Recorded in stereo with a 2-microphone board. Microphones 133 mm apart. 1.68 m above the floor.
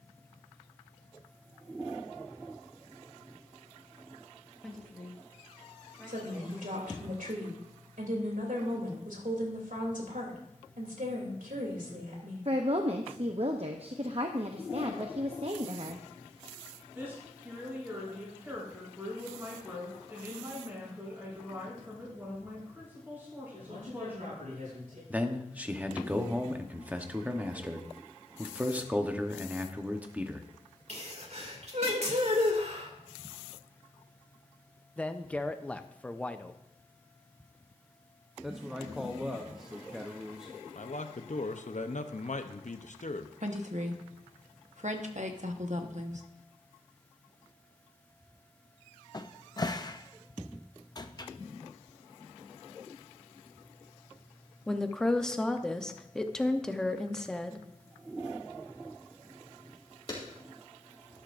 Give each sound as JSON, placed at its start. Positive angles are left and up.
{"t": 4.6, "sound": "a woman speaking", "side_deg": 5, "distance_m": 1.3}
{"t": 6.1, "sound": "a woman speaking", "side_deg": -85, "distance_m": 3.0}
{"t": 12.4, "sound": "a woman speaking", "side_deg": -50, "distance_m": 0.7}
{"t": 16.9, "sound": "a woman speaking", "side_deg": -15, "distance_m": 6.5}
{"t": 23.5, "sound": "a man speaking", "side_deg": -75, "distance_m": 7.0}
{"t": 25.1, "sound": "a man speaking", "side_deg": -10, "distance_m": 1.0}
{"t": 30.9, "sound": "a sneeze", "side_deg": -55, "distance_m": 2.5}
{"t": 35.0, "sound": "a man speaking", "side_deg": 10, "distance_m": 0.6}
{"t": 38.4, "sound": "a man speaking", "side_deg": -5, "distance_m": 0.8}
{"t": 40.8, "sound": "a man speaking", "side_deg": 65, "distance_m": 0.7}
{"t": 43.4, "sound": "a woman speaking", "side_deg": -60, "distance_m": 1.2}
{"t": 49.1, "sound": "a cupboard door", "side_deg": 30, "distance_m": 0.6}
{"t": 54.7, "sound": "a woman speaking", "side_deg": 5, "distance_m": 0.8}
{"t": 60.1, "sound": "a clap", "side_deg": 40, "distance_m": 3.5}